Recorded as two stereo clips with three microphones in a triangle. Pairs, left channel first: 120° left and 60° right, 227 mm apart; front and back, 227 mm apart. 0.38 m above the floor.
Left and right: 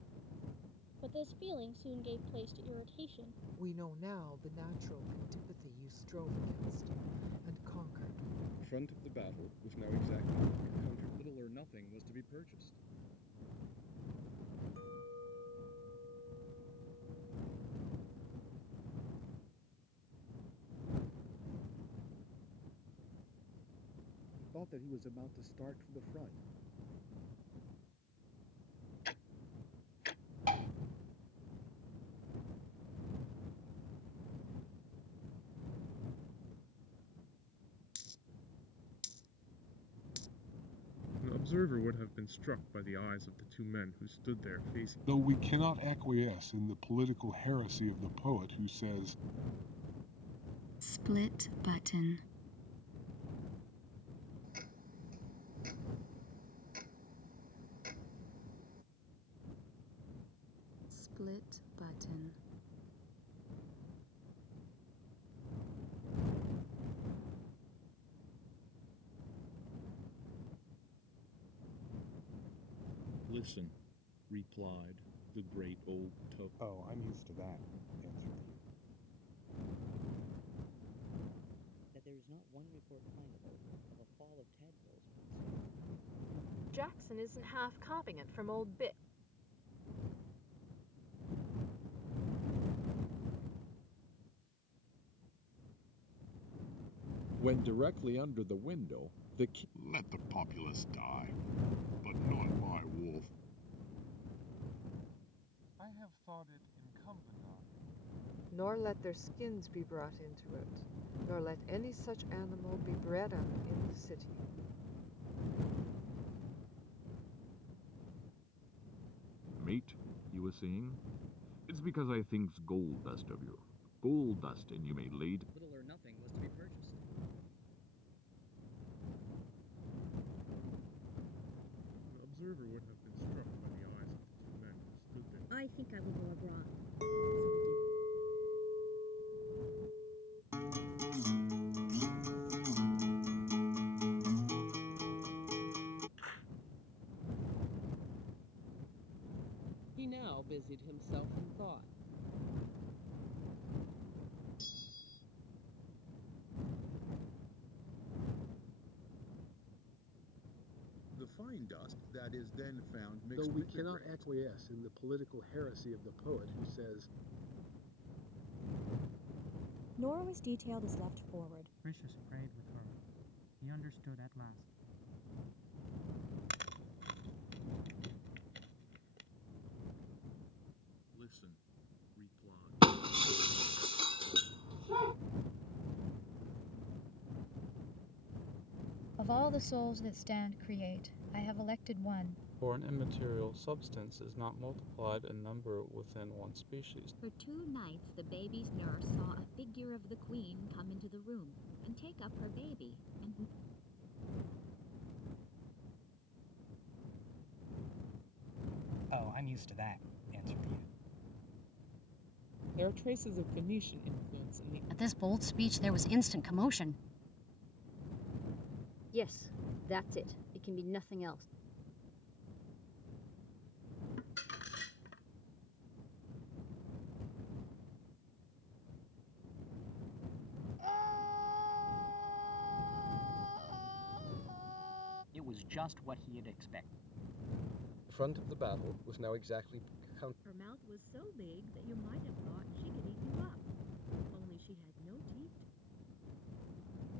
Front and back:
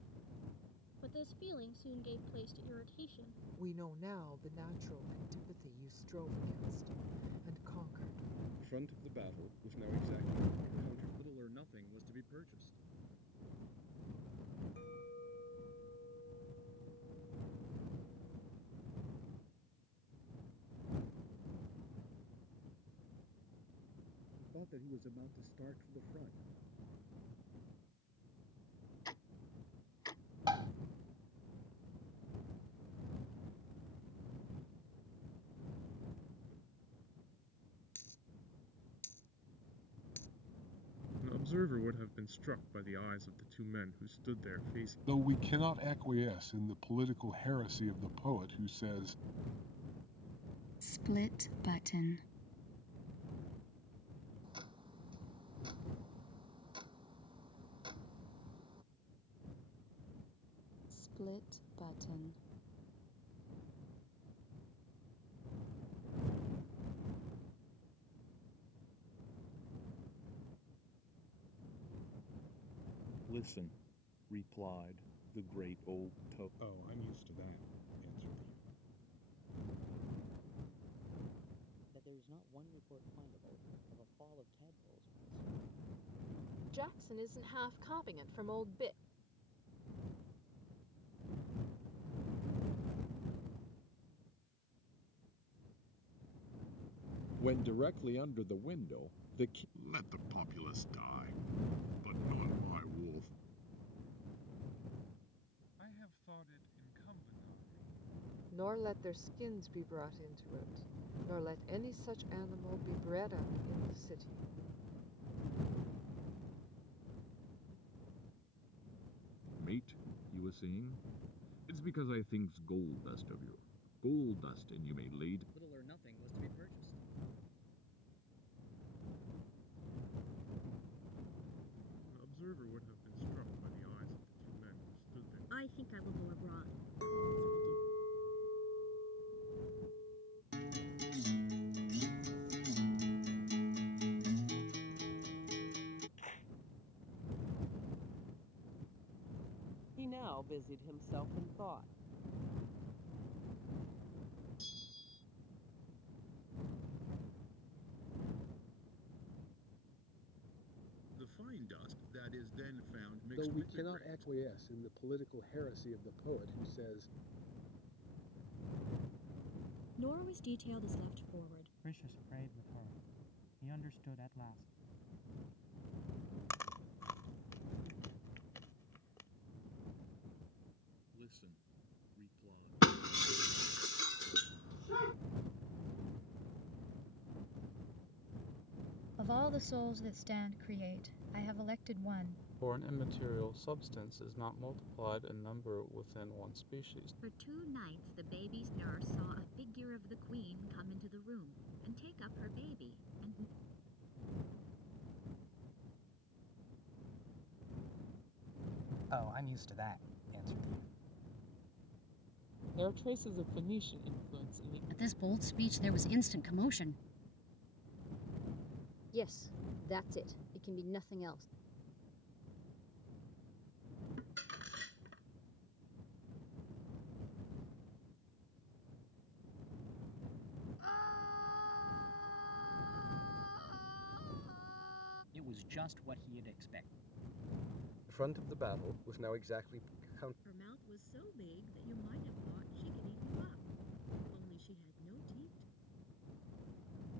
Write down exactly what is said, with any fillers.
But this feeling soon gave place to irritation. We know now the natural antipathy you strove against and conquered. The front of the battle was now exactly what we encountered. Little or nothing was to be purchased. I thought that he was about to start from the front. An observer would have been struck by the eyes of the two men who stood there facing. Though we cannot acquiesce in the political heresy of the poet who says, "Split button." Split button. "Listen," replied the great old toad. "Oh, I'm used to that," answered he. That there is not one report findable of a fall of tadpoles once. Jackson isn't half copying it from old Bit. When directly under the window, the king... Let the populace die, but not my wolf. I have thought it incumbent on me. Nor let their skins be brought into it, nor let any such animal be bred up in the city. Mate, you were saying? It's because I think's gold dust of you. Gold dust, and you may lade... Little or nothing was to be purchased. An observer would have been struck by the eyes of the two men who stood there. I think I will go abroad, He now busied himself in thought. The fine dust that is then found mixed Though we with cannot the acquiesce in the political heresy of the poet who says, Nor was detailed as left forward. Gracious prayed with her. He understood at last. Listen, replied. Of all the souls that stand create, I have elected one. For an immaterial substance is not multiplied in number within one species. For two nights the baby's nurse saw a figure of the queen come into the room and take up her baby, and... Oh, I'm used to that, answered he. There are traces of Phoenician influence in the... At this bold speech there was instant commotion. Yes, that's it. It can be nothing else. It was just what he had expected. The front of the battle was now exactly... Her mouth was so big that you might have thought she could eat you up. Only she had no teeth.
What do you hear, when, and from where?
1.0 s a woman speaking: 5° left
3.6 s a woman speaking: 115° right
8.6 s a man speaking: 150° left
11.2 s a man speaking: 165° left
14.8 s a clink: 40° right
24.4 s a man speaking: 150° right
29.1 s ticking: 70° left
30.5 s tapping: 110° right
38.0 s a dropped coin: 80° left
41.2 s a man speaking: 155° left
45.1 s a man speaking: 115° right
50.8 s a woman speaking: 40° right
54.4 s ticking: 110° right
60.9 s a woman speaking: 65° right
73.3 s a man speaking: 80° right
76.6 s a man speaking: 15° left
81.9 s a man speaking: 110° right
86.7 s a woman speaking: 130° right
97.4 s a man speaking: 30° right
99.8 s a man speaking: 170° left
105.8 s a man speaking: 10° left
108.5 s a woman speaking: 165° left
119.6 s a man speaking: 25° left
125.5 s a man speaking: 30° right
132.1 s a man speaking: 20° right
135.5 s a woman speaking: 10° right
137.0 s a clink: straight ahead
140.5 s a guitar: 140° right
146.2 s a clap: 55° right
150.0 s a woman speaking: 100° right
154.6 s a bell: 170° left
161.2 s a man speaking: 165° right
163.4 s a man speaking: 40° right
170.0 s a woman speaking: 20° left
171.8 s a man speaking: 45° right
176.5 s chewing: 75° right
181.1 s a man speaking: 135° left
182.8 s breaking glass: 5° left
189.2 s a woman speaking: 160° left
192.6 s a man speaking: 35° right
197.2 s a woman speaking: 175° right
209.1 s a man speaking: 110° right
212.8 s a woman speaking: 110° right
214.9 s a woman speaking: 30° left
219.1 s a woman speaking: 45° left
224.2 s crumpling: 150° left
230.8 s a scream: 5° right
235.3 s a man speaking: 145° right
238.1 s a man speaking: 110° right
240.4 s a woman speaking: 20° left